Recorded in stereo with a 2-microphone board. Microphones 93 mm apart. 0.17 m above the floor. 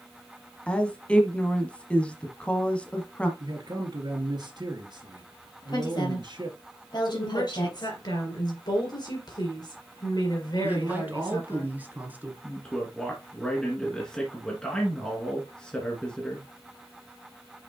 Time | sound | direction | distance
0.7 | a woman speaking | 15° left (ahead or behind) | 1.0 m
3.4 | a man speaking | 55° right (ahead or behind) | 2.5 m
5.7 | a woman speaking | 50° left (ahead or behind) | 3.5 m
7.0 | a woman speaking | 50° left (ahead or behind) | 4 m
10.6 | a man speaking | 20° right (ahead or behind) | 2 m
12.4 | a man speaking | 10° left (ahead or behind) | 2.0 m